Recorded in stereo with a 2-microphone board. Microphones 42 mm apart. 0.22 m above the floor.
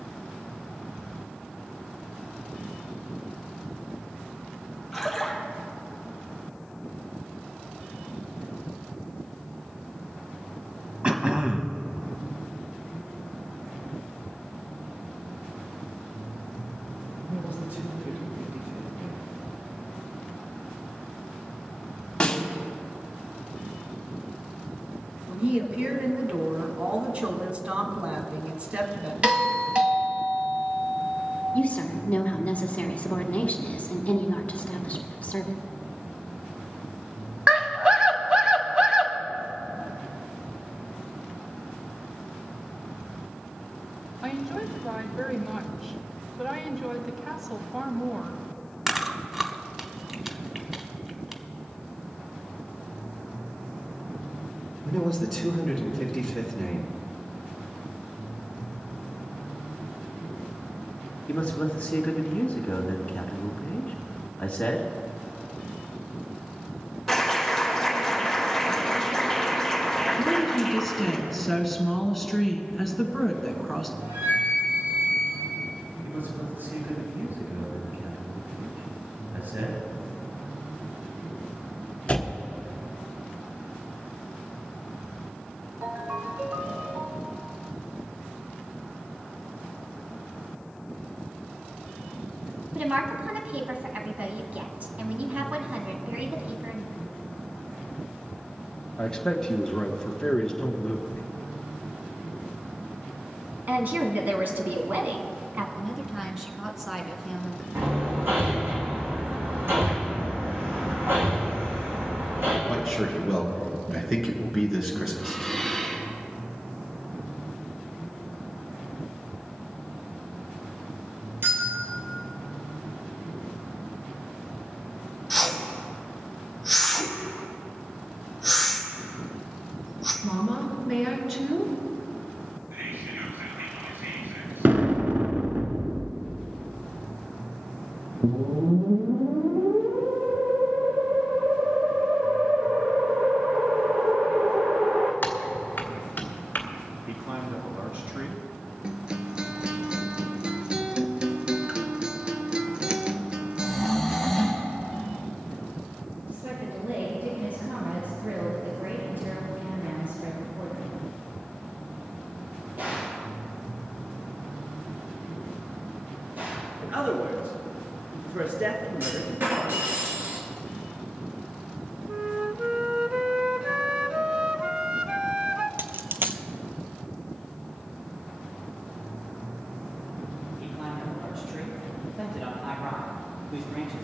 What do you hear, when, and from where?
4.9 s a splash: centre (ahead or behind), 3 m
11.0 s throat clearing: 30° right (ahead or behind), 1.1 m
17.2 s a man speaking: 45° right (ahead or behind), 6 m
22.2 s a snare drum: 25° left (ahead or behind), 1.7 m
25.3 s a woman speaking: 35° right (ahead or behind), 1.8 m
29.2 s a doorbell: 30° right (ahead or behind), 1.6 m
31.5 s a woman speaking: 40° left (ahead or behind), 1.6 m
37.5 s a scream: 25° right (ahead or behind), 1.5 m
44.2 s a woman speaking: 5° right (ahead or behind), 1.0 m
48.9 s chewing: 5° right (ahead or behind), 1.0 m
54.9 s a man speaking: centre (ahead or behind), 2.5 m
61.3 s a man speaking: 30° left (ahead or behind), 1.5 m
67.1 s a clap: centre (ahead or behind), 5 m
70.2 s a woman speaking: centre (ahead or behind), 1.9 m
74.0 s a flute: 75° right (ahead or behind), 4.5 m
76.0 s a man speaking: 65° right (ahead or behind), 3.5 m
82.1 s a door slam: 25° left (ahead or behind), 1.9 m
85.8 s a ringtone: 60° right (ahead or behind), 2 m
92.8 s a woman speaking: 40° right (ahead or behind), 1.6 m
99.0 s a man speaking: 15° left (ahead or behind), 1.4 m
101.1 s a squeak: 55° left (ahead or behind), 0.9 m
103.7 s a woman speaking: 55° right (ahead or behind), 2.0 m
105.8 s a woman speaking: 10° right (ahead or behind), 2 m
107.8 s hammering: 75° right (ahead or behind), 3.5 m
112.7 s a man speaking: 10° right (ahead or behind), 2.5 m
115.2 s dishes clattering: centre (ahead or behind), 4.5 m
121.4 s a bell: 75° right (ahead or behind), 5.5 m
125.3 s a whoosh: centre (ahead or behind), 1.4 m
130.2 s a woman speaking: 10° right (ahead or behind), 3 m
132.7 s whispering: 65° right (ahead or behind), 4.5 m
134.7 s an explosion: 60° right (ahead or behind), 1.2 m
138.2 s a whoosh: 65° right (ahead or behind), 1.8 m
145.2 s typing on a keyboard: 50° left (ahead or behind), 1.4 m
147.1 s a man speaking: 55° right (ahead or behind), 1.9 m
148.8 s a guitar: 30° right (ahead or behind), 0.8 m
153.6 s snoring: centre (ahead or behind), 4.5 m
156.3 s a woman speaking: 70° right (ahead or behind), 4.5 m
162.8 s a gunshot: 50° right (ahead or behind), 4 m
166.8 s a man speaking: 50° right (ahead or behind), 3 m
169.0 s a clunk: 65° right (ahead or behind), 3.5 m
172.1 s a flute: 30° right (ahead or behind), 0.5 m
175.8 s a dropped coin: 65° right (ahead or behind), 0.6 m
180.6 s a man speaking: 20° right (ahead or behind), 4.5 m